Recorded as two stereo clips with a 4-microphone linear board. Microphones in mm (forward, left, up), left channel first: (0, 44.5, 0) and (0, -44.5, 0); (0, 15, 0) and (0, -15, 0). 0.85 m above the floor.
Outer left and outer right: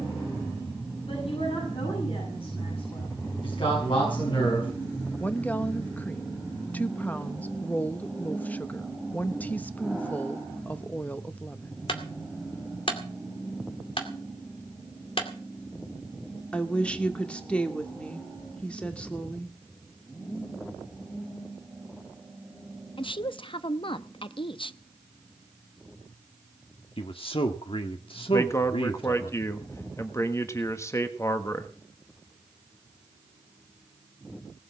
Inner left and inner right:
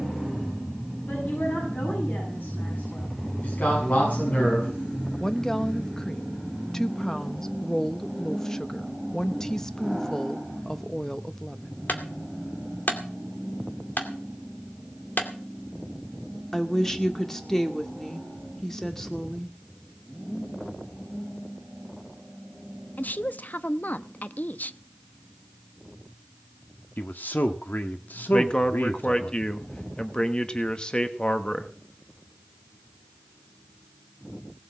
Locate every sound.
1.1 s a woman speaking: 80° left, 7 m
3.4 s a man speaking: 65° left (ahead or behind), 6 m
5.2 s a woman speaking: 15° left (ahead or behind), 0.9 m
11.9 s a clunk: 70° left (ahead or behind), 2 m
16.5 s a woman speaking: 10° left (ahead or behind), 2.0 m
23.0 s a woman speaking: 65° left (ahead or behind), 0.8 m
27.0 s a man speaking: 75° left (ahead or behind), 1.4 m
28.3 s a man speaking: 30° left (ahead or behind), 1.4 m